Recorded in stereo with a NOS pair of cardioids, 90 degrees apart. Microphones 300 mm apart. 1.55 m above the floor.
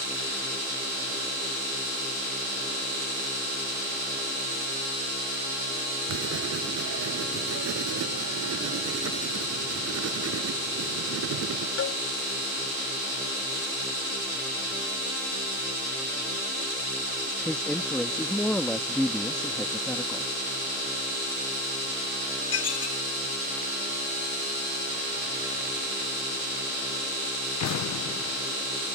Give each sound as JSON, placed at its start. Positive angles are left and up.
{"t": 6.1, "sound": "writing", "azimuth_deg": -60}
{"t": 11.8, "sound": "a cowbell", "azimuth_deg": 55}
{"t": 17.4, "sound": "a man speaking", "azimuth_deg": 5}
{"t": 22.5, "sound": "dishes clattering", "azimuth_deg": 60}
{"t": 27.6, "sound": "an explosion", "azimuth_deg": 70}